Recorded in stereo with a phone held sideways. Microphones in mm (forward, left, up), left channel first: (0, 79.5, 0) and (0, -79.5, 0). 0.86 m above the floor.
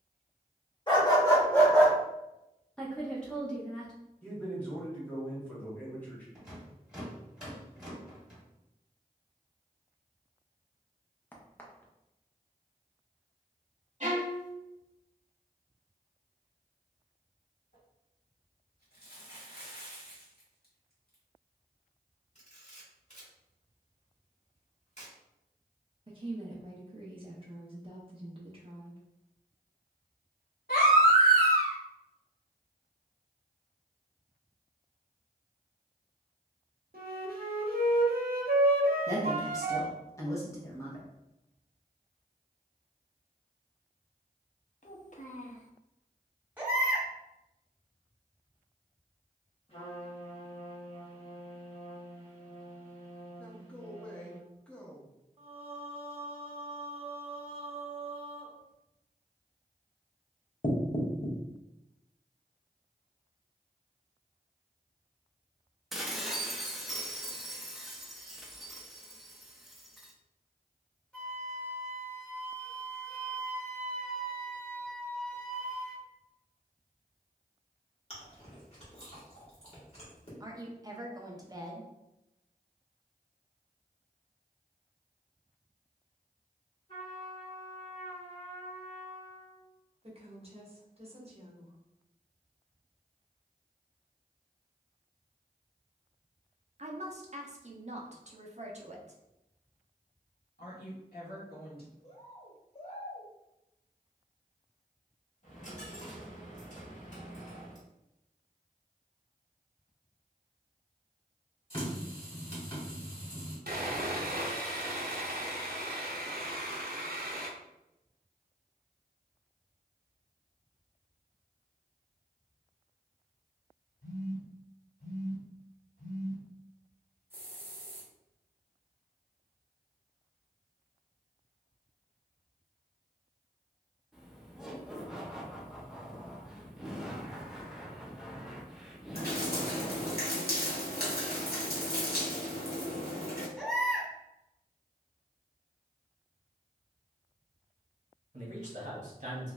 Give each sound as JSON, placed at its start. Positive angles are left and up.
{"t": 0.9, "sound": "a dog barking", "side_deg": 30, "distance_m": 1.0}
{"t": 2.8, "sound": "a woman speaking", "side_deg": 5, "distance_m": 0.6}
{"t": 4.2, "sound": "a man speaking", "side_deg": 10, "distance_m": 1.4}
{"t": 6.3, "sound": "a rattle", "side_deg": -5, "distance_m": 1.2}
{"t": 11.3, "sound": "a crack", "side_deg": 10, "distance_m": 0.6}
{"t": 14.0, "sound": "a violin", "side_deg": -45, "distance_m": 1.0}
{"t": 17.7, "sound": "crumpling", "side_deg": 80, "distance_m": 1.6}
{"t": 22.4, "sound": "a camera shutter", "side_deg": 45, "distance_m": 1.4}
{"t": 26.1, "sound": "a woman speaking", "side_deg": -35, "distance_m": 0.5}
{"t": 30.7, "sound": "a baby crying", "side_deg": 75, "distance_m": 1.4}
{"t": 36.9, "sound": "a flute", "side_deg": -75, "distance_m": 0.8}
{"t": 39.1, "sound": "a woman speaking", "side_deg": 20, "distance_m": 0.9}
{"t": 44.8, "sound": "a child speaking", "side_deg": 55, "distance_m": 0.7}
{"t": 46.6, "sound": "a baby crying", "side_deg": -10, "distance_m": 1.1}
{"t": 49.7, "sound": "a trumpet", "side_deg": 40, "distance_m": 1.2}
{"t": 53.4, "sound": "a man speaking", "side_deg": 10, "distance_m": 0.7}
{"t": 55.4, "sound": "singing", "side_deg": -35, "distance_m": 0.5}
{"t": 60.6, "sound": "knocking", "side_deg": 40, "distance_m": 0.5}
{"t": 65.9, "sound": "dishes clattering", "side_deg": 0, "distance_m": 0.5}
{"t": 71.1, "sound": "a flute", "side_deg": 5, "distance_m": 1.0}
{"t": 78.1, "sound": "chewing", "side_deg": 40, "distance_m": 1.5}
{"t": 80.4, "sound": "a woman speaking", "side_deg": -25, "distance_m": 0.6}
{"t": 86.9, "sound": "a trumpet", "side_deg": 35, "distance_m": 1.4}
{"t": 90.0, "sound": "a woman speaking", "side_deg": -40, "distance_m": 1.0}
{"t": 96.8, "sound": "a woman speaking", "side_deg": -45, "distance_m": 0.6}
{"t": 100.6, "sound": "a woman speaking", "side_deg": 75, "distance_m": 1.5}
{"t": 102.0, "sound": "a bird", "side_deg": 45, "distance_m": 0.9}
{"t": 105.4, "sound": "a dropped coin", "side_deg": 50, "distance_m": 1.4}
{"t": 111.7, "sound": "a running tap", "side_deg": 35, "distance_m": 1.9}
{"t": 113.7, "sound": "sawing", "side_deg": -70, "distance_m": 0.7}
{"t": 124.0, "sound": "a phone buzzing", "side_deg": 65, "distance_m": 1.8}
{"t": 127.3, "sound": "a hiss", "side_deg": -15, "distance_m": 0.8}
{"t": 134.1, "sound": "laughter", "side_deg": -5, "distance_m": 0.7}
{"t": 139.2, "sound": "dripping", "side_deg": 70, "distance_m": 1.2}
{"t": 143.6, "sound": "a baby crying", "side_deg": 5, "distance_m": 1.1}
{"t": 148.3, "sound": "a man speaking", "side_deg": -50, "distance_m": 1.2}